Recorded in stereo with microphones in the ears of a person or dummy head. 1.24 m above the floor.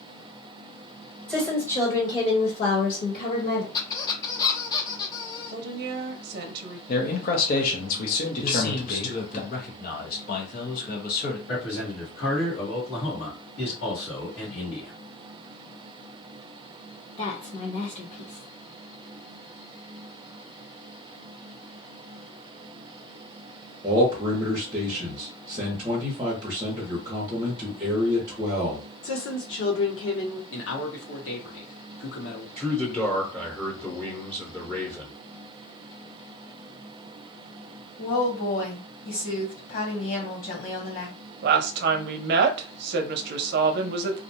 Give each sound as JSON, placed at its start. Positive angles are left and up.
{"t": 1.3, "sound": "a woman speaking", "side_deg": -5, "distance_m": 1.2}
{"t": 3.7, "sound": "a squeak", "side_deg": 20, "distance_m": 0.9}
{"t": 5.5, "sound": "a woman speaking", "side_deg": -60, "distance_m": 0.6}
{"t": 6.9, "sound": "a man speaking", "side_deg": 50, "distance_m": 0.8}
{"t": 8.4, "sound": "a man speaking", "side_deg": 55, "distance_m": 1.3}
{"t": 11.5, "sound": "a man speaking", "side_deg": 80, "distance_m": 1.6}
{"t": 17.2, "sound": "a woman speaking", "side_deg": 40, "distance_m": 1.3}
{"t": 23.8, "sound": "a man speaking", "side_deg": -20, "distance_m": 0.8}
{"t": 29.0, "sound": "a woman speaking", "side_deg": 65, "distance_m": 1.1}
{"t": 30.5, "sound": "a man speaking", "side_deg": 75, "distance_m": 1.2}
{"t": 32.6, "sound": "a man speaking", "side_deg": 10, "distance_m": 1.0}
{"t": 38.0, "sound": "a woman speaking", "side_deg": 50, "distance_m": 1.4}
{"t": 41.4, "sound": "a woman speaking", "side_deg": -65, "distance_m": 0.7}